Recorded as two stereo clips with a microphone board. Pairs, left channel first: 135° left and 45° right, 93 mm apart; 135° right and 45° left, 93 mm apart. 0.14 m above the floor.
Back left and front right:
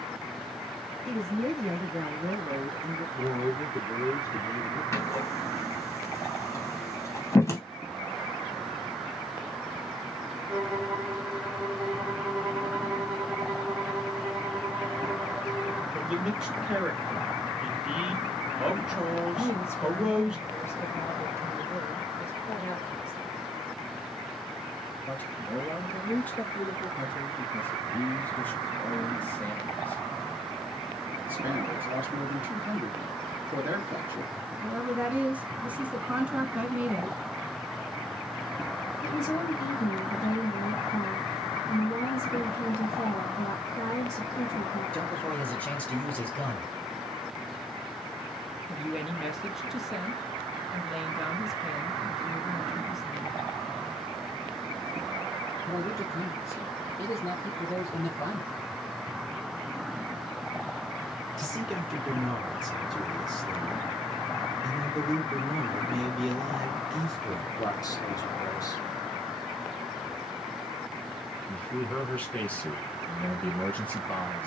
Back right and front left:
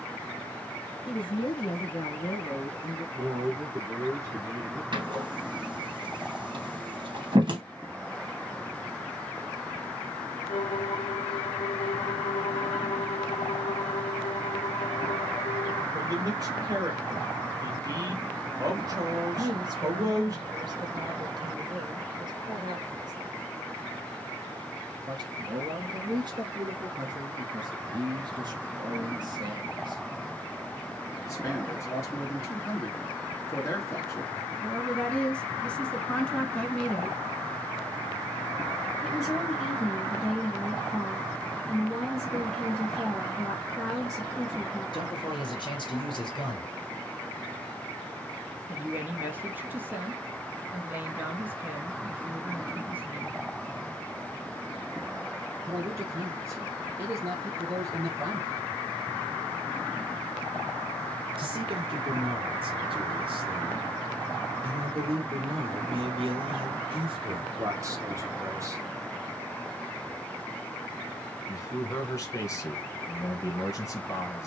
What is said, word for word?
It is near the Underground Railroad and it moreover the birds, the birds. The mixed character, indeed, of Charles arose but no longer reached that beautiful country because it used its own sands. Spaniards lost more than two hundred for their flagship. Whoever that is, this is the contract I've made out. It was early evening the day of the night fall, and the man's being came to fall brought crowds of country people. Delbefort has a chance to use his gun. Have you any message to send? And laying down his pen, he moving between his knees. My decree, sir. It is not fit for those in the front. To see them through Bernard's mysterious story, and I believe Bernard may be alive elsewhere. Watch stage repairs. We threw her her spacesuit, and one of the emergency bottles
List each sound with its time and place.
1.1 s a woman speaking: 140° right, 1.8 m
3.1 s a man speaking: 95° left, 2 m
4.9 s a door slam: 80° left, 3 m
10.5 s a violin: 115° right, 1.9 m
15.9 s a man speaking: 35° left, 2 m
19.4 s a woman speaking: 75° left, 2 m
25.1 s a man speaking: 65° left, 1.8 m
31.3 s a man speaking: 100° right, 1.9 m
34.5 s a woman speaking: 85° right, 1.1 m
39.0 s a woman speaking: 135° left, 2 m
44.9 s a man speaking: 150° right, 3 m
48.7 s a woman speaking: 35° left, 1.2 m
55.7 s a man speaking: 95° left, 1.8 m
61.4 s a man speaking: 45° left, 3 m
67.6 s a man speaking: 95° left, 1.7 m
71.5 s a man speaking: 160° right, 1.8 m